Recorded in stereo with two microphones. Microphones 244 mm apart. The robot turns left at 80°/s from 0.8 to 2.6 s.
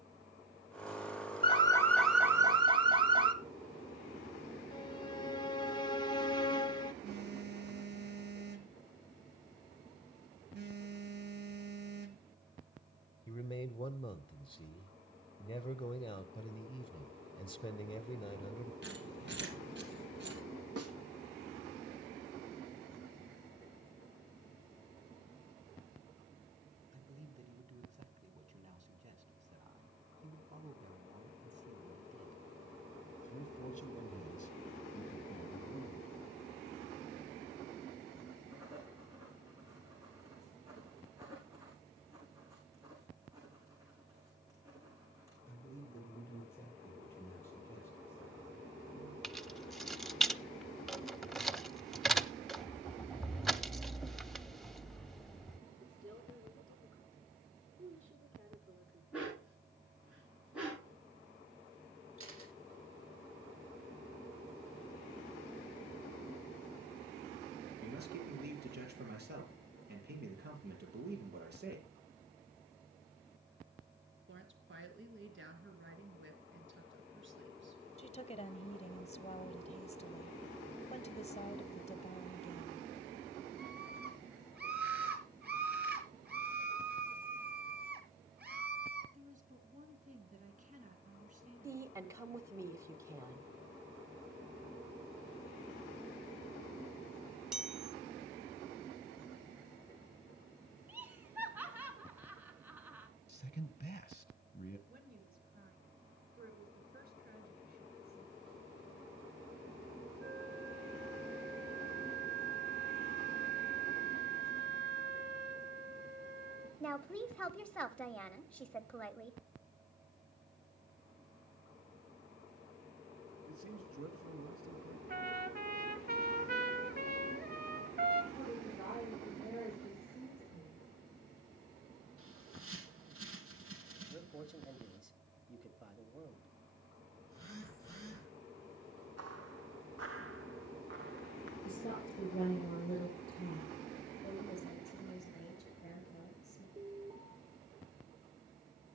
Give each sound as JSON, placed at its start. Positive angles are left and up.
{"t": 1.4, "sound": "an alarm", "azimuth_deg": 50, "distance_m": 1.2}
{"t": 4.7, "sound": "a violin", "side_deg": 20, "distance_m": 0.6}
{"t": 7.0, "sound": "a phone buzzing", "side_deg": -45, "distance_m": 1.5}
{"t": 13.3, "sound": "a man speaking", "side_deg": 20, "distance_m": 1.0}
{"t": 18.8, "sound": "a squeak", "side_deg": -50, "distance_m": 2.0}
{"t": 20.8, "sound": "a snare drum", "side_deg": -80, "distance_m": 1.7}
{"t": 26.9, "sound": "a man speaking", "side_deg": -30, "distance_m": 1.8}
{"t": 33.2, "sound": "a man speaking", "side_deg": 30, "distance_m": 2.0}
{"t": 38.5, "sound": "writing", "side_deg": -15, "distance_m": 9.0}
{"t": 45.5, "sound": "a man speaking", "side_deg": 10, "distance_m": 9.0}
{"t": 49.2, "sound": "keys jangling", "side_deg": 0, "distance_m": 0.8}
{"t": 55.8, "sound": "a woman speaking", "side_deg": -60, "distance_m": 8.0}
{"t": 59.1, "sound": "a dog barking", "side_deg": -5, "distance_m": 9.0}
{"t": 62.2, "sound": "a camera shutter", "side_deg": -60, "distance_m": 2.5}
{"t": 67.8, "sound": "a man speaking", "side_deg": -45, "distance_m": 5.5}
{"t": 74.3, "sound": "a woman speaking", "side_deg": -50, "distance_m": 4.0}
{"t": 78.0, "sound": "a woman speaking", "side_deg": 25, "distance_m": 1.0}
{"t": 83.6, "sound": "a scream", "side_deg": -40, "distance_m": 7.5}
{"t": 89.1, "sound": "a woman speaking", "side_deg": -30, "distance_m": 3.0}
{"t": 91.6, "sound": "a woman speaking", "side_deg": -10, "distance_m": 1.4}
{"t": 97.5, "sound": "a chime", "side_deg": -5, "distance_m": 0.5}
{"t": 100.9, "sound": "laughter", "side_deg": -10, "distance_m": 2.5}
{"t": 103.3, "sound": "a man speaking", "side_deg": 30, "distance_m": 1.2}
{"t": 104.9, "sound": "a woman speaking", "side_deg": -35, "distance_m": 4.5}
{"t": 110.2, "sound": "a flute", "side_deg": -45, "distance_m": 2.0}
{"t": 116.8, "sound": "a woman speaking", "side_deg": 5, "distance_m": 1.2}
{"t": 123.5, "sound": "a man speaking", "side_deg": -65, "distance_m": 2.5}
{"t": 125.1, "sound": "a trumpet", "side_deg": -40, "distance_m": 1.4}
{"t": 128.3, "sound": "a woman speaking", "side_deg": 10, "distance_m": 9.5}
{"t": 132.2, "sound": "a bird", "side_deg": -65, "distance_m": 3.0}
{"t": 134.0, "sound": "a man speaking", "side_deg": -5, "distance_m": 1.6}
{"t": 137.2, "sound": "a phone buzzing", "side_deg": 15, "distance_m": 8.5}
{"t": 139.2, "sound": "footsteps", "side_deg": -80, "distance_m": 1.2}
{"t": 141.7, "sound": "a woman speaking", "side_deg": 35, "distance_m": 8.5}
{"t": 144.2, "sound": "a woman speaking", "side_deg": 30, "distance_m": 8.0}
{"t": 146.8, "sound": "an alarm", "side_deg": -25, "distance_m": 6.0}